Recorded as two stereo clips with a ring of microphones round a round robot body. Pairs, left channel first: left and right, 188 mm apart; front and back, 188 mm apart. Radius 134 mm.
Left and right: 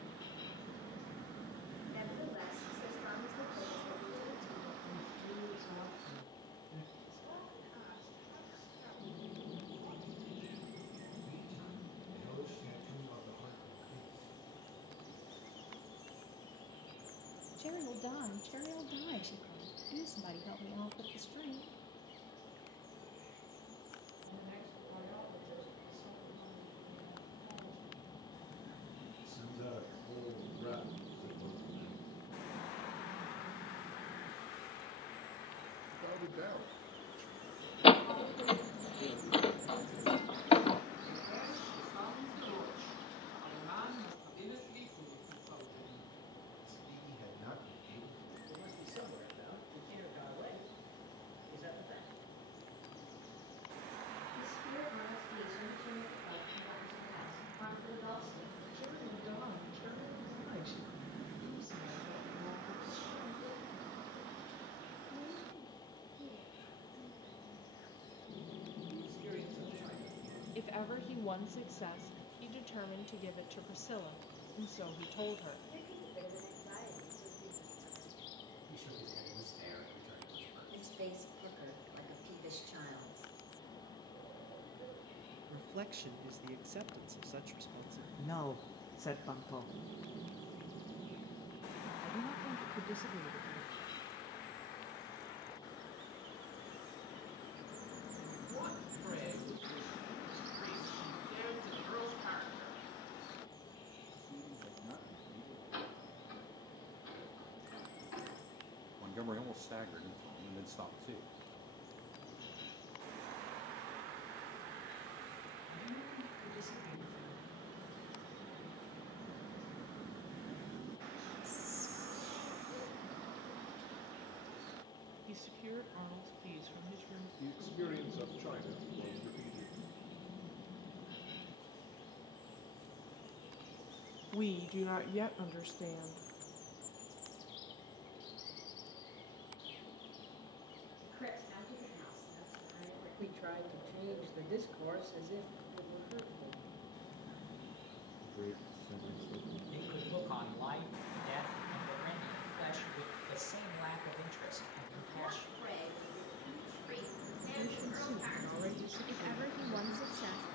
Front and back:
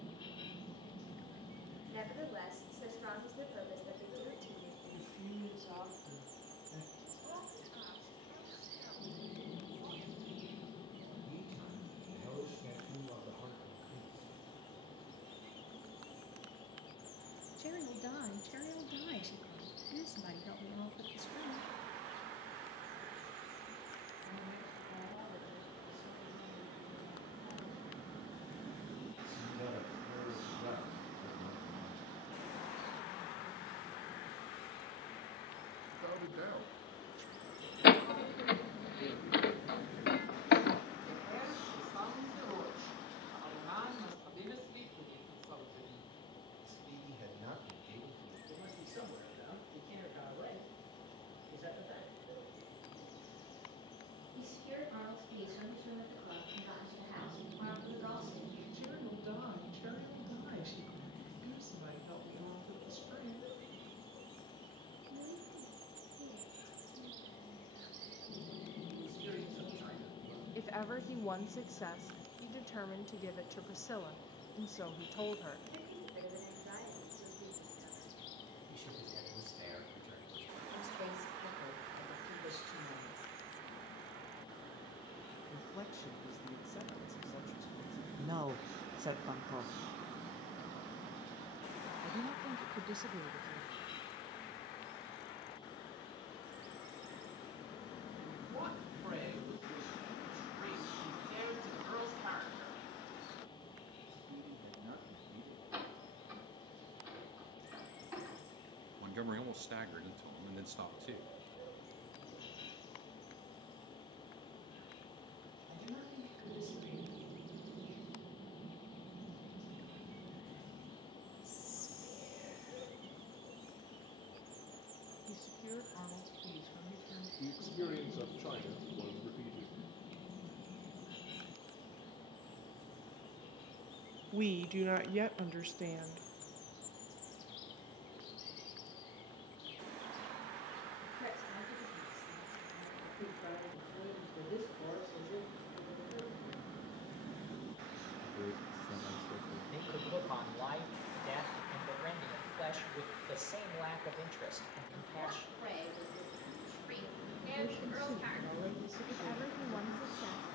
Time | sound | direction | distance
1.9 | a woman speaking | 125° left | 8.5 m
4.8 | a woman speaking | 110° left | 7 m
6.9 | a woman speaking | 145° left | 4 m
11.2 | a man speaking | 115° left | 3.5 m
17.6 | a woman speaking | 30° left | 1.6 m
24.2 | a woman speaking | 140° right | 5 m
29.2 | a man speaking | 135° left | 4.5 m
35.9 | a man speaking | 145° right | 0.8 m
37.8 | a door slam | 30° left | 0.7 m
41.0 | a woman speaking | 115° left | 7 m
46.6 | a man speaking | 130° left | 4 m
48.5 | a man speaking | 145° right | 5.5 m
54.4 | a woman speaking | 175° left | 6 m
58.7 | a woman speaking | 165° right | 4 m
65.1 | a woman speaking | straight behind | 2 m
68.9 | a man speaking | 165° left | 8.5 m
70.5 | a woman speaking | 65° left | 0.9 m
75.7 | a woman speaking | 170° left | 3 m
78.7 | a man speaking | 120° left | 8 m
80.7 | a woman speaking | 135° right | 3 m
85.5 | a man speaking | 75° right | 0.7 m
88.2 | a man speaking | 145° left | 0.9 m
92.0 | a woman speaking | 160° left | 0.6 m
98.2 | a woman speaking | 125° left | 6.5 m
104.1 | a man speaking | 170° left | 1.2 m
105.7 | a door slam | 110° left | 5.5 m
109.0 | a man speaking | 165° right | 0.8 m
115.7 | a woman speaking | 130° right | 6 m
121.4 | whispering | 20° right | 1.0 m
125.3 | a woman speaking | 60° right | 1.1 m
127.4 | a man speaking | 70° left | 2 m
134.3 | a woman speaking | 155° left | 0.7 m
141.0 | a woman speaking | 125° left | 9 m
143.2 | a man speaking | 65° right | 1.3 m
148.2 | a man speaking | 90° left | 1.0 m
149.7 | a man speaking | 95° left | 3.5 m
154.9 | a woman speaking | 140° left | 7 m
157.4 | a woman speaking | 120° right | 1.1 m
159.1 | a woman speaking | 80° right | 0.8 m